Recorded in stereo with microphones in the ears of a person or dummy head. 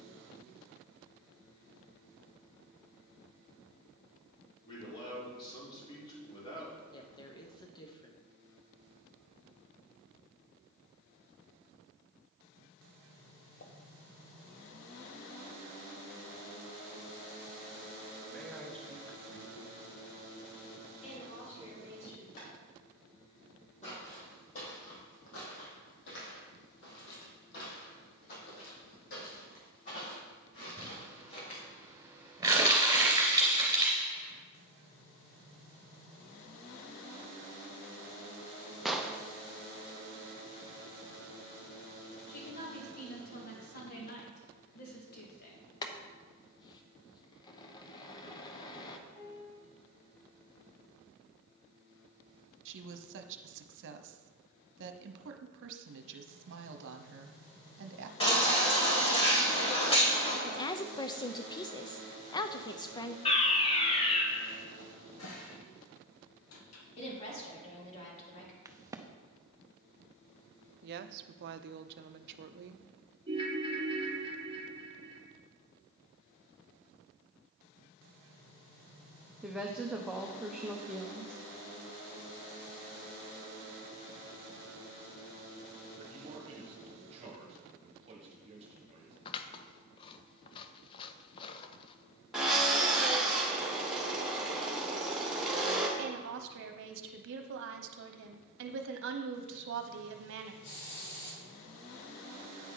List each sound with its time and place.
4.7 s a man speaking: 30° left (ahead or behind), 4 m
6.9 s a woman speaking: 25° left (ahead or behind), 1.1 m
13.6 s a pop: 55° left (ahead or behind), 1.1 m
18.3 s a man speaking: 5° left (ahead or behind), 1.5 m
21.0 s a woman speaking: 35° left (ahead or behind), 4.5 m
22.4 s boiling: 55° left (ahead or behind), 4 m
23.8 s footsteps: 40° left (ahead or behind), 3.5 m; by 31.6 s 45° left (ahead or behind), 6 m
30.8 s crumpling: 20° right (ahead or behind), 2.5 m
38.9 s an explosion: centre (ahead or behind), 0.7 m
42.3 s a woman speaking: 55° left (ahead or behind), 2 m
45.8 s boiling: 25° left (ahead or behind), 1.0 m
49.1 s a piano: 35° left (ahead or behind), 2.5 m
52.6 s a woman speaking: 70° right (ahead or behind), 1.0 m
58.2 s a baby crying: 30° left (ahead or behind), 3 m
60.4 s a woman speaking: 25° left (ahead or behind), 0.6 m
63.2 s a fire alarm: 30° left (ahead or behind), 1.2 m
64.8 s a cupboard door: 90° left, 1.5 m
67.0 s a woman speaking: 40° left (ahead or behind), 3.5 m
68.7 s a crack: 20° right (ahead or behind), 0.6 m
70.8 s a woman speaking: 55° right (ahead or behind), 0.6 m
73.3 s a ringtone: 25° right (ahead or behind), 1.1 m
79.4 s a woman speaking: 5° right (ahead or behind), 0.8 m
86.0 s a man speaking: 35° right (ahead or behind), 1.4 m
89.2 s scissors: 30° left (ahead or behind), 0.6 m
92.3 s a drill: centre (ahead or behind), 3 m
96.0 s a woman speaking: 70° right (ahead or behind), 0.9 m
100.6 s a hiss: 65° left (ahead or behind), 2.5 m